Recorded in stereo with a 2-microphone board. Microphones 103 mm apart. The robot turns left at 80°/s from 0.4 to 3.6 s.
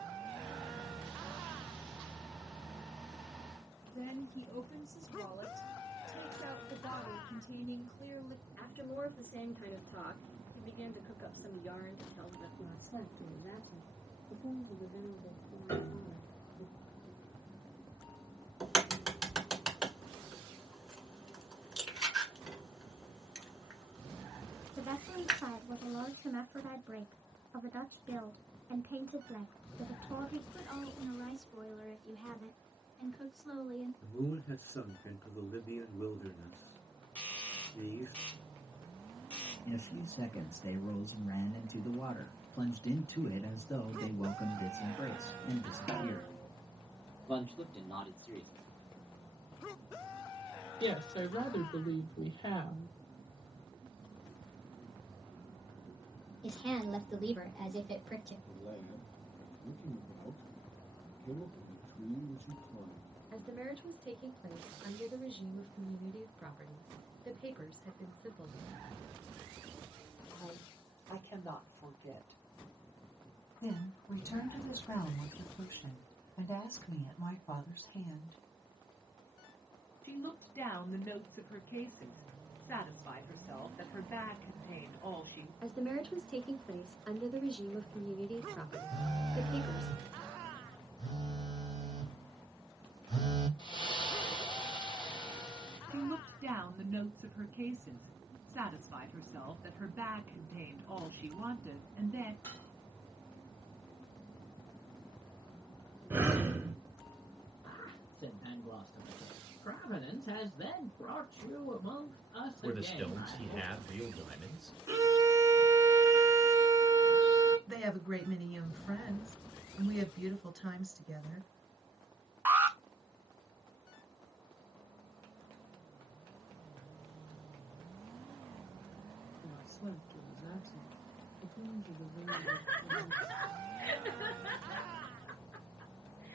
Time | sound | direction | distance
3.9 | a woman speaking | 30° left (ahead or behind) | 1.5 m
8.6 | a woman speaking | 20° left (ahead or behind) | 1.6 m
12.6 | a woman speaking | 25° left (ahead or behind) | 2.5 m
15.7 | a piano | 25° left (ahead or behind) | 1.7 m
18.6 | a crack | 5° right (ahead or behind) | 1.4 m
24.8 | a woman speaking | 20° right (ahead or behind) | 1.1 m
30.5 | a woman speaking | centre (ahead or behind) | 1.2 m
34.0 | a man speaking | 25° left (ahead or behind) | 1.3 m
37.1 | a doorbell | 15° left (ahead or behind) | 1.9 m
39.6 | a man speaking | 30° left (ahead or behind) | 1.6 m
45.9 | a snare drum | 15° right (ahead or behind) | 2.5 m
47.3 | a man speaking | 20° left (ahead or behind) | 2.5 m
50.8 | a woman speaking | 50° left (ahead or behind) | 1.8 m
56.4 | a woman speaking | 5° left (ahead or behind) | 1.8 m
58.5 | a man speaking | 25° left (ahead or behind) | 1.9 m
63.3 | a woman speaking | 10° right (ahead or behind) | 1.5 m
70.3 | a woman speaking | 25° left (ahead or behind) | 3 m
73.6 | a woman speaking | 25° left (ahead or behind) | 3 m
80.0 | a woman speaking | 20° left (ahead or behind) | 1.8 m
85.6 | a woman speaking | 10° left (ahead or behind) | 1.1 m
88.9 | a phone buzzing | 40° left (ahead or behind) | 1.1 m
93.6 | a splash | 50° left (ahead or behind) | 1.0 m
95.9 | a woman speaking | 25° right (ahead or behind) | 1.4 m
102.4 | dishes clattering | 20° left (ahead or behind) | 2 m
106.1 | breathing | 20° right (ahead or behind) | 1.5 m
107.6 | a man speaking | 35° left (ahead or behind) | 1.5 m
112.6 | a man speaking | 5° left (ahead or behind) | 1.4 m
114.9 | a violin | 35° right (ahead or behind) | 0.5 m
117.7 | a woman speaking | 5° right (ahead or behind) | 1.5 m
122.5 | an alarm | 20° right (ahead or behind) | 0.7 m
129.4 | a woman speaking | 35° left (ahead or behind) | 1.8 m
132.3 | laughter | 15° left (ahead or behind) | 1.9 m